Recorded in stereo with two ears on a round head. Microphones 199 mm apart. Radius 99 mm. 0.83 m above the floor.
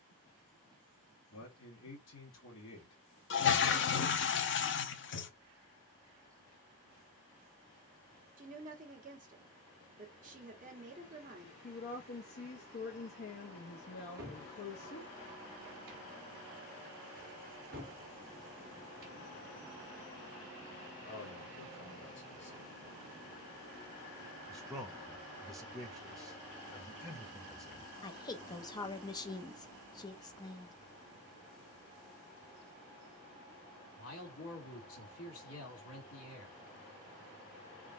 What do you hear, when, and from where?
1.3 s a man speaking: 60° left (ahead or behind), 1.2 m
3.3 s a toilet flushing: 55° left (ahead or behind), 0.6 m
8.4 s a woman speaking: 35° right (ahead or behind), 1.6 m
11.6 s a woman speaking: 50° left (ahead or behind), 0.7 m
14.2 s a cupboard door: 40° right (ahead or behind), 1.5 m
21.1 s a man speaking: 55° left (ahead or behind), 1.4 m
24.5 s a man speaking: centre (ahead or behind), 0.8 m
28.0 s a woman speaking: 20° left (ahead or behind), 0.5 m
34.0 s a man speaking: 70° left (ahead or behind), 2 m